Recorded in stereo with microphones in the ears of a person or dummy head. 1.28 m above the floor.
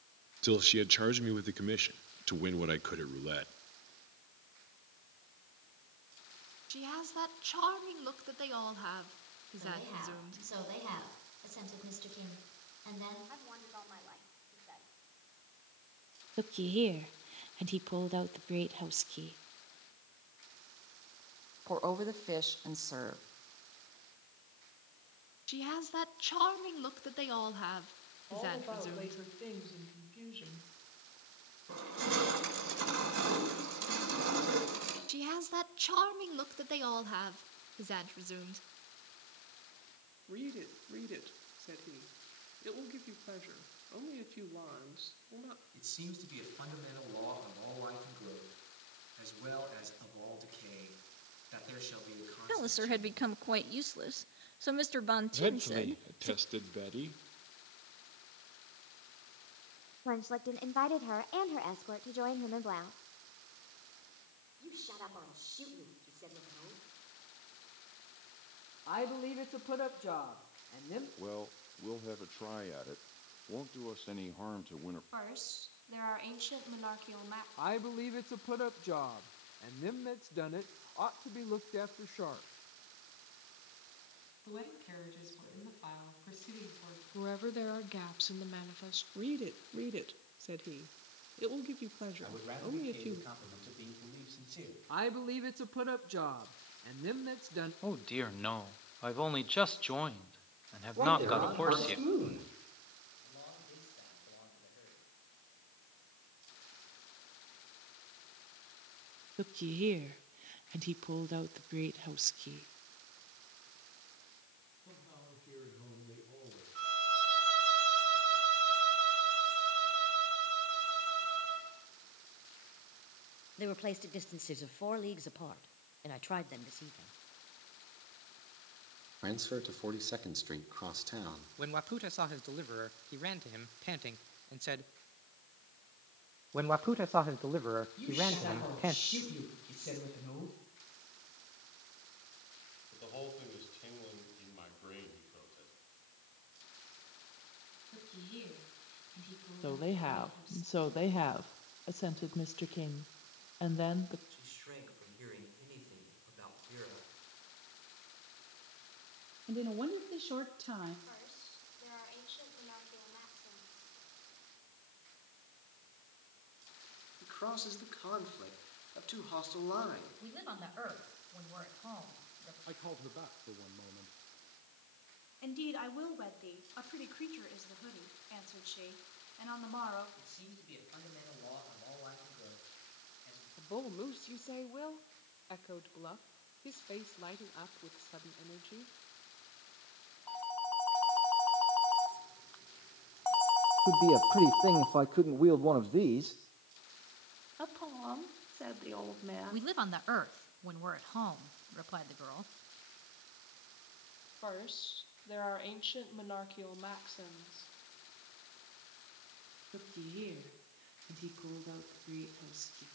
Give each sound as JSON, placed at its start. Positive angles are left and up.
{"t": 0.4, "sound": "a man speaking", "side_deg": -40, "distance_m": 0.6}
{"t": 6.7, "sound": "a woman speaking", "side_deg": -65, "distance_m": 1.0}
{"t": 9.6, "sound": "a woman speaking", "side_deg": -80, "distance_m": 5.0}
{"t": 13.3, "sound": "a woman speaking", "side_deg": -15, "distance_m": 4.0}
{"t": 16.4, "sound": "a woman speaking", "side_deg": -35, "distance_m": 0.6}
{"t": 21.7, "sound": "a woman speaking", "side_deg": -20, "distance_m": 0.8}
{"t": 25.5, "sound": "a woman speaking", "side_deg": 50, "distance_m": 0.7}
{"t": 28.3, "sound": "a woman speaking", "side_deg": 5, "distance_m": 4.5}
{"t": 31.7, "sound": "crushing", "side_deg": -75, "distance_m": 5.5}
{"t": 35.1, "sound": "a woman speaking", "side_deg": -45, "distance_m": 0.6}
{"t": 40.3, "sound": "a woman speaking", "side_deg": -45, "distance_m": 2.0}
{"t": 45.7, "sound": "a man speaking", "side_deg": -65, "distance_m": 7.0}
{"t": 52.5, "sound": "a woman speaking", "side_deg": -45, "distance_m": 0.5}
{"t": 55.3, "sound": "a man speaking", "side_deg": -30, "distance_m": 1.2}
{"t": 60.0, "sound": "a woman speaking", "side_deg": 50, "distance_m": 0.7}
{"t": 64.6, "sound": "a woman speaking", "side_deg": -20, "distance_m": 4.0}
{"t": 68.9, "sound": "a woman speaking", "side_deg": 40, "distance_m": 2.0}
{"t": 71.2, "sound": "a man speaking", "side_deg": 5, "distance_m": 0.6}
{"t": 75.1, "sound": "a woman speaking", "side_deg": -85, "distance_m": 2.0}
{"t": 77.6, "sound": "a woman speaking", "side_deg": 55, "distance_m": 0.6}
{"t": 84.4, "sound": "a woman speaking", "side_deg": 55, "distance_m": 9.0}
{"t": 87.1, "sound": "a woman speaking", "side_deg": 60, "distance_m": 1.3}
{"t": 89.2, "sound": "a woman speaking", "side_deg": -25, "distance_m": 0.6}
{"t": 92.2, "sound": "a man speaking", "side_deg": -20, "distance_m": 8.0}
{"t": 94.9, "sound": "a woman speaking", "side_deg": -60, "distance_m": 0.6}
{"t": 97.8, "sound": "a man speaking", "side_deg": 5, "distance_m": 1.1}
{"t": 101.0, "sound": "a man speaking", "side_deg": -45, "distance_m": 4.0}
{"t": 103.2, "sound": "a man speaking", "side_deg": 85, "distance_m": 4.5}
{"t": 109.4, "sound": "a woman speaking", "side_deg": -35, "distance_m": 0.6}
{"t": 114.8, "sound": "a man speaking", "side_deg": 20, "distance_m": 9.0}
{"t": 116.8, "sound": "a violin", "side_deg": -55, "distance_m": 6.5}
{"t": 123.6, "sound": "a woman speaking", "side_deg": 40, "distance_m": 0.9}
{"t": 129.2, "sound": "a man speaking", "side_deg": -15, "distance_m": 1.9}
{"t": 131.6, "sound": "a man speaking", "side_deg": -45, "distance_m": 0.5}
{"t": 136.5, "sound": "a man speaking", "side_deg": -15, "distance_m": 0.5}
{"t": 138.0, "sound": "a woman speaking", "side_deg": 50, "distance_m": 4.5}
{"t": 142.9, "sound": "a man speaking", "side_deg": 40, "distance_m": 7.5}
{"t": 147.9, "sound": "a woman speaking", "side_deg": 50, "distance_m": 9.0}
{"t": 149.6, "sound": "a woman speaking", "side_deg": 30, "distance_m": 0.8}
{"t": 154.3, "sound": "a man speaking", "side_deg": -75, "distance_m": 6.0}
{"t": 159.5, "sound": "a woman speaking", "side_deg": -25, "distance_m": 1.3}
{"t": 161.1, "sound": "a woman speaking", "side_deg": 65, "distance_m": 6.0}
{"t": 167.2, "sound": "a man speaking", "side_deg": 75, "distance_m": 3.0}
{"t": 170.2, "sound": "a woman speaking", "side_deg": -10, "distance_m": 7.5}
{"t": 172.7, "sound": "a man speaking", "side_deg": -50, "distance_m": 0.9}
{"t": 175.4, "sound": "a woman speaking", "side_deg": 80, "distance_m": 3.0}
{"t": 180.2, "sound": "a man speaking", "side_deg": 55, "distance_m": 8.5}
{"t": 183.6, "sound": "a woman speaking", "side_deg": 25, "distance_m": 1.4}
{"t": 190.3, "sound": "a phone ringing", "side_deg": 10, "distance_m": 2.0}
{"t": 193.9, "sound": "a man speaking", "side_deg": -30, "distance_m": 0.5}
{"t": 197.6, "sound": "a woman speaking", "side_deg": -10, "distance_m": 2.5}
{"t": 199.5, "sound": "a woman speaking", "side_deg": -80, "distance_m": 0.7}
{"t": 204.4, "sound": "a woman speaking", "side_deg": 25, "distance_m": 2.5}
{"t": 209.7, "sound": "a woman speaking", "side_deg": -60, "distance_m": 2.5}